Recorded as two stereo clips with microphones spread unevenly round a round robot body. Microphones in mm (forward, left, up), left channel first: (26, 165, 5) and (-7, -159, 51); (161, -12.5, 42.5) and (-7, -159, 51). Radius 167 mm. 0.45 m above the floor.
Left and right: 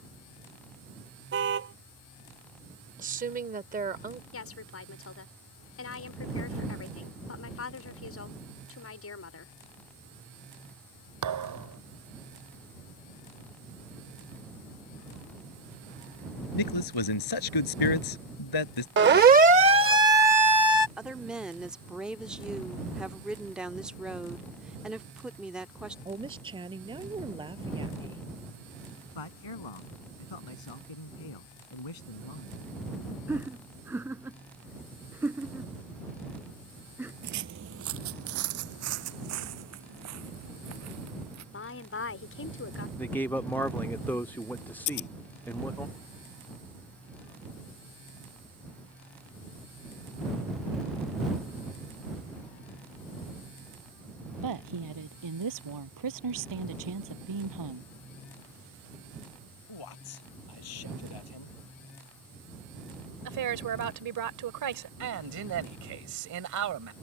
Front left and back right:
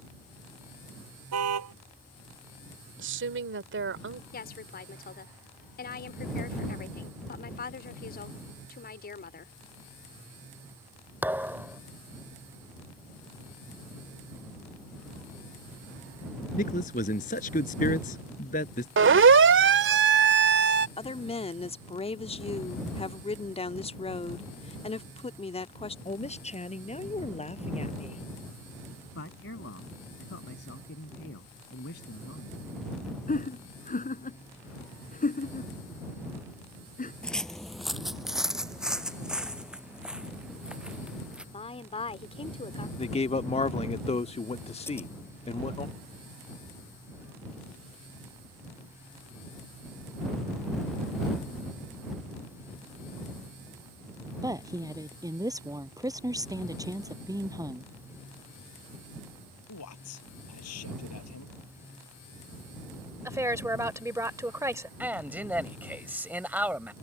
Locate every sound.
1.3 s a car horn: 155° right
3.0 s a woman speaking: 165° right
4.3 s a woman speaking: 70° left
11.2 s a thud: 55° right
16.5 s a man speaking: 105° left
19.0 s a siren: 150° right; by 20.9 s 170° left
21.0 s a woman speaking: straight ahead
26.1 s a woman speaking: 20° right
29.1 s a man speaking: 90° left
33.3 s laughter: 10° right
37.2 s footsteps: 45° right; by 41.4 s 55° right
41.5 s a woman speaking: 95° left
43.0 s a man speaking: 20° left
44.9 s scissors: 125° left
54.4 s a woman speaking: 65° right
59.7 s a man speaking: 65° left
63.2 s a woman speaking: 60° right
65.0 s a man speaking: 55° right